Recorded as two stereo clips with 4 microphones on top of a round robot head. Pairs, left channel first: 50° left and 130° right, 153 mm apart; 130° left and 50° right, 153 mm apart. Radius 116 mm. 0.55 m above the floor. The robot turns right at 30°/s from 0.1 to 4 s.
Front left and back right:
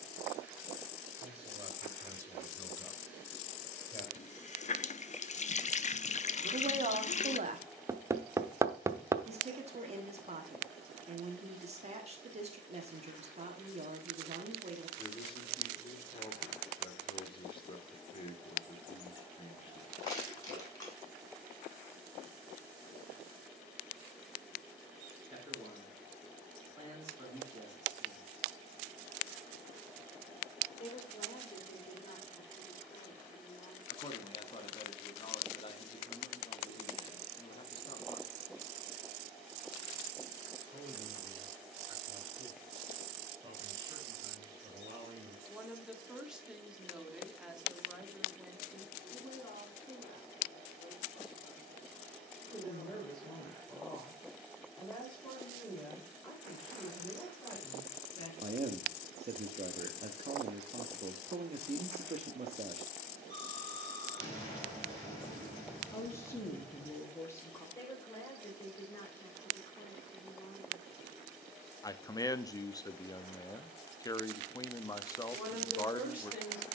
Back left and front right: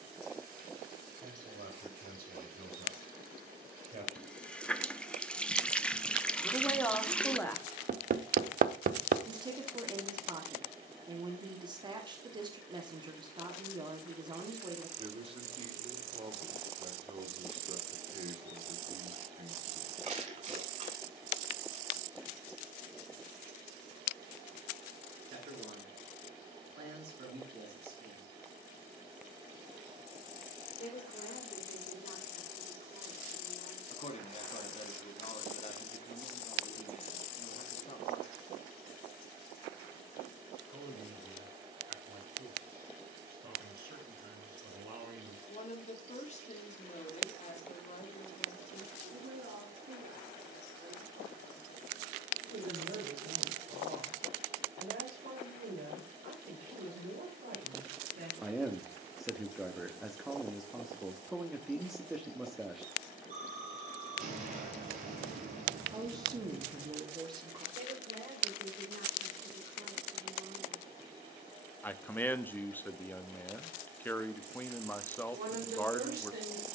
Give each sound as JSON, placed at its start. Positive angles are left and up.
{"t": 1.2, "sound": "a man speaking", "azimuth_deg": -90, "distance_m": 3.5}
{"t": 4.2, "sound": "a running tap", "azimuth_deg": 50, "distance_m": 0.5}
{"t": 6.4, "sound": "a woman speaking", "azimuth_deg": -155, "distance_m": 1.5}
{"t": 7.9, "sound": "hammering", "azimuth_deg": -60, "distance_m": 0.6}
{"t": 9.2, "sound": "a woman speaking", "azimuth_deg": -100, "distance_m": 1.4}
{"t": 15.0, "sound": "a man speaking", "azimuth_deg": 0, "distance_m": 1.5}
{"t": 20.0, "sound": "crushing", "azimuth_deg": -15, "distance_m": 3.5}
{"t": 25.3, "sound": "a man speaking", "azimuth_deg": -45, "distance_m": 6.5}
{"t": 30.8, "sound": "a woman speaking", "azimuth_deg": 100, "distance_m": 2.0}
{"t": 33.9, "sound": "a man speaking", "azimuth_deg": 100, "distance_m": 1.2}
{"t": 40.7, "sound": "a man speaking", "azimuth_deg": -60, "distance_m": 4.5}
{"t": 45.5, "sound": "a woman speaking", "azimuth_deg": 145, "distance_m": 1.6}
{"t": 49.0, "sound": "a woman speaking", "azimuth_deg": -35, "distance_m": 6.5}
{"t": 52.4, "sound": "a woman speaking", "azimuth_deg": -30, "distance_m": 5.0}
{"t": 58.4, "sound": "a man speaking", "azimuth_deg": -140, "distance_m": 0.9}
{"t": 63.3, "sound": "an explosion", "azimuth_deg": -20, "distance_m": 4.5}
{"t": 65.9, "sound": "a woman speaking", "azimuth_deg": -10, "distance_m": 1.5}
{"t": 67.8, "sound": "a woman speaking", "azimuth_deg": -15, "distance_m": 3.5}
{"t": 71.8, "sound": "a man speaking", "azimuth_deg": 70, "distance_m": 0.6}
{"t": 75.3, "sound": "a woman speaking", "azimuth_deg": -50, "distance_m": 3.5}